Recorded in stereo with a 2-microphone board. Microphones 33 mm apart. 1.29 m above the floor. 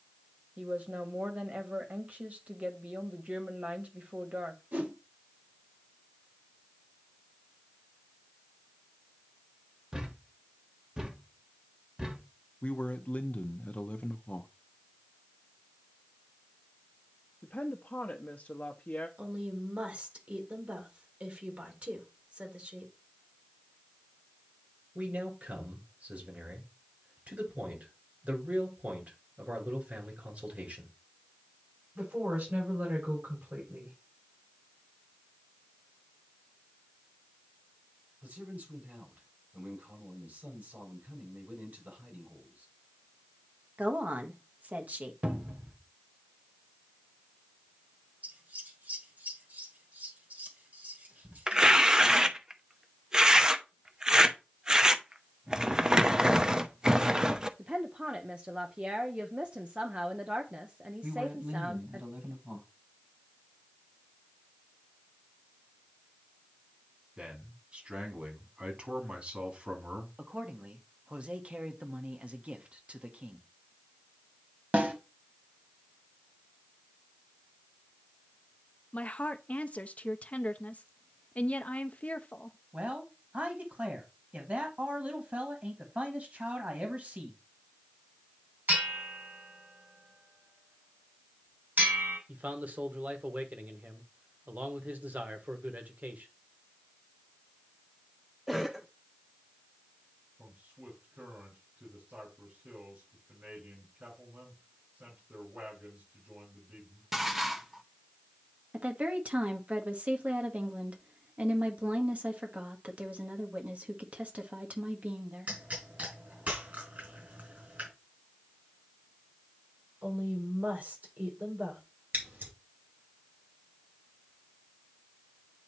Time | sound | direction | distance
0.6 | a woman speaking | 45° right (ahead or behind) | 1.5 m
4.7 | a whoosh | 70° right (ahead or behind) | 4 m
9.9 | a thud | 20° right (ahead or behind) | 1.3 m
12.6 | a man speaking | 45° left (ahead or behind) | 0.7 m
17.4 | a woman speaking | 55° left (ahead or behind) | 0.8 m
19.2 | a woman speaking | 45° right (ahead or behind) | 2.5 m
24.9 | a man speaking | 50° right (ahead or behind) | 5 m
31.9 | a woman speaking | 65° right (ahead or behind) | 5.5 m
38.2 | a man speaking | 70° right (ahead or behind) | 6.5 m
43.8 | a woman speaking | 55° right (ahead or behind) | 1.3 m
45.2 | a cupboard door | 45° right (ahead or behind) | 1.2 m
48.2 | scissors | 55° right (ahead or behind) | 1.6 m
51.5 | tearing paper | 20° right (ahead or behind) | 0.6 m
57.6 | a woman speaking | 35° right (ahead or behind) | 0.7 m
61.0 | a man speaking | 55° right (ahead or behind) | 6.5 m
67.2 | a man speaking | 40° right (ahead or behind) | 2.5 m
70.2 | a man speaking | 40° right (ahead or behind) | 1.3 m
74.7 | a snare drum | 50° right (ahead or behind) | 1.6 m
78.9 | a woman speaking | 45° left (ahead or behind) | 0.7 m
82.7 | a man speaking | 50° right (ahead or behind) | 1.6 m
88.7 | a bell | 75° right (ahead or behind) | 3.5 m
92.3 | a man speaking | 55° right (ahead or behind) | 1.4 m
98.5 | a cough | 10° right (ahead or behind) | 0.5 m
100.4 | a man speaking | 50° right (ahead or behind) | 5.5 m
107.1 | dishes clattering | 5° right (ahead or behind) | 0.8 m
108.7 | a woman speaking | 50° right (ahead or behind) | 1.4 m
115.5 | a pop | 50° right (ahead or behind) | 4.5 m
120.0 | a woman speaking | 65° right (ahead or behind) | 5.5 m
122.1 | scissors | 80° right | 2.5 m